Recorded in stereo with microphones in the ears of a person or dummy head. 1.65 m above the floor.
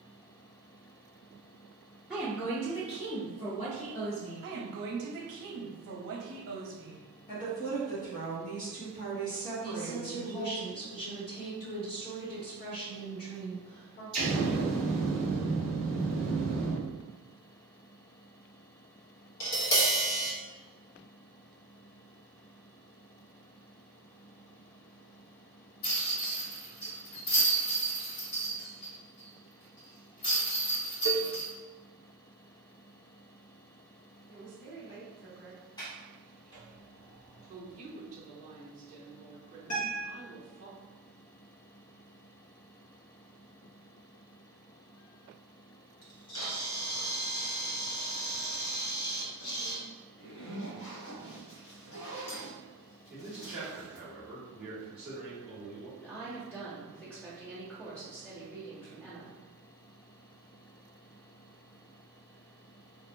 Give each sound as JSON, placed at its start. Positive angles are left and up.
{"t": 2.1, "sound": "a woman speaking", "side_deg": -5, "distance_m": 0.6}
{"t": 4.4, "sound": "a woman speaking", "side_deg": -60, "distance_m": 0.9}
{"t": 7.3, "sound": "a woman speaking", "side_deg": 45, "distance_m": 1.2}
{"t": 9.6, "sound": "a woman speaking", "side_deg": 40, "distance_m": 1.4}
{"t": 14.1, "sound": "an explosion", "side_deg": 0, "distance_m": 0.7}
{"t": 19.4, "sound": "tapping", "side_deg": 75, "distance_m": 1.1}
{"t": 25.8, "sound": "a rattle", "side_deg": 50, "distance_m": 1.4}
{"t": 31.1, "sound": "a cowbell", "side_deg": 60, "distance_m": 1.4}
{"t": 34.3, "sound": "a woman speaking", "side_deg": -15, "distance_m": 1.9}
{"t": 35.8, "sound": "a sliding door", "side_deg": 15, "distance_m": 1.1}
{"t": 37.5, "sound": "a woman speaking", "side_deg": -40, "distance_m": 0.7}
{"t": 39.7, "sound": "a guitar", "side_deg": 40, "distance_m": 1.0}
{"t": 46.0, "sound": "a camera shutter", "side_deg": 80, "distance_m": 1.1}
{"t": 50.2, "sound": "a zipper", "side_deg": 65, "distance_m": 1.1}
{"t": 53.1, "sound": "a man speaking", "side_deg": -5, "distance_m": 1.8}
{"t": 56.0, "sound": "a woman speaking", "side_deg": 5, "distance_m": 1.7}